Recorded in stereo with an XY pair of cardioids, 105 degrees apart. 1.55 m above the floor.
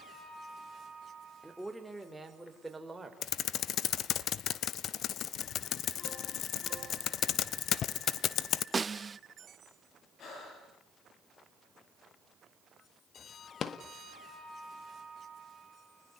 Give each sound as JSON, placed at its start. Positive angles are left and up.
{"t": 1.4, "sound": "a man speaking", "azimuth_deg": 0, "distance_m": 4.5}
{"t": 3.2, "sound": "typing on a keyboard", "azimuth_deg": 70, "distance_m": 0.9}
{"t": 8.7, "sound": "a snare drum", "azimuth_deg": -30, "distance_m": 0.6}
{"t": 10.2, "sound": "breathing", "azimuth_deg": 60, "distance_m": 6.5}
{"t": 13.6, "sound": "a rattle", "azimuth_deg": 55, "distance_m": 1.9}